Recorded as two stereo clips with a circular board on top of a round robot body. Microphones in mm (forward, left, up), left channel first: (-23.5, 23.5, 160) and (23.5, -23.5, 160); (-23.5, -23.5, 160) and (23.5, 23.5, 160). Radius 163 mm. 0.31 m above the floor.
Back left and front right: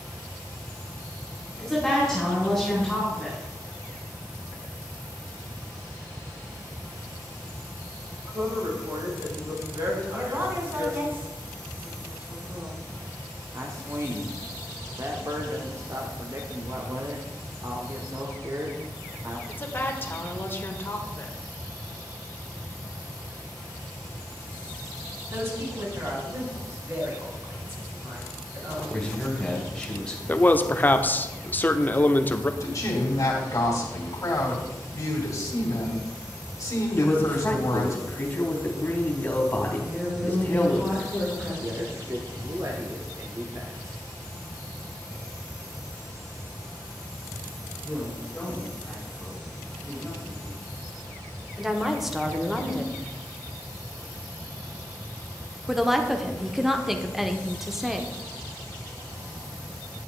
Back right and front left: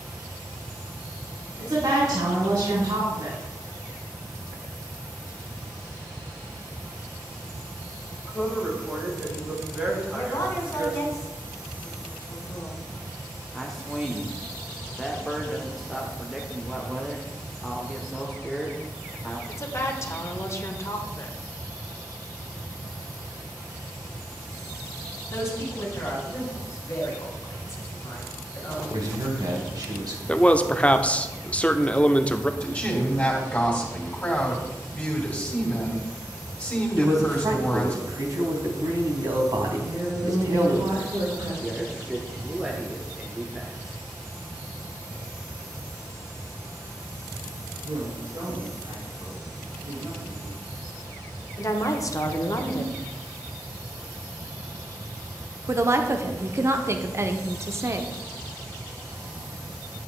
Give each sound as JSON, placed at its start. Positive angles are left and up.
{"t": 1.6, "sound": "a woman speaking", "azimuth_deg": 50, "distance_m": 3.5}
{"t": 8.3, "sound": "a woman speaking", "azimuth_deg": -30, "distance_m": 3.5}
{"t": 10.1, "sound": "a woman speaking", "azimuth_deg": -100, "distance_m": 3.5}
{"t": 13.5, "sound": "a man speaking", "azimuth_deg": -40, "distance_m": 1.5}
{"t": 19.5, "sound": "a woman speaking", "azimuth_deg": -170, "distance_m": 1.5}
{"t": 25.3, "sound": "a man speaking", "azimuth_deg": -95, "distance_m": 3.5}
{"t": 28.9, "sound": "a man speaking", "azimuth_deg": 55, "distance_m": 3.0}
{"t": 30.3, "sound": "a man speaking", "azimuth_deg": 170, "distance_m": 0.9}
{"t": 32.6, "sound": "a man speaking", "azimuth_deg": 165, "distance_m": 2.5}
{"t": 37.0, "sound": "a man speaking", "azimuth_deg": 70, "distance_m": 2.5}
{"t": 39.8, "sound": "a woman speaking", "azimuth_deg": 25, "distance_m": 4.5}
{"t": 41.6, "sound": "a man speaking", "azimuth_deg": -30, "distance_m": 1.5}
{"t": 47.9, "sound": "a man speaking", "azimuth_deg": 40, "distance_m": 4.0}
{"t": 51.6, "sound": "a woman speaking", "azimuth_deg": -130, "distance_m": 1.5}
{"t": 55.7, "sound": "a woman speaking", "azimuth_deg": 40, "distance_m": 1.0}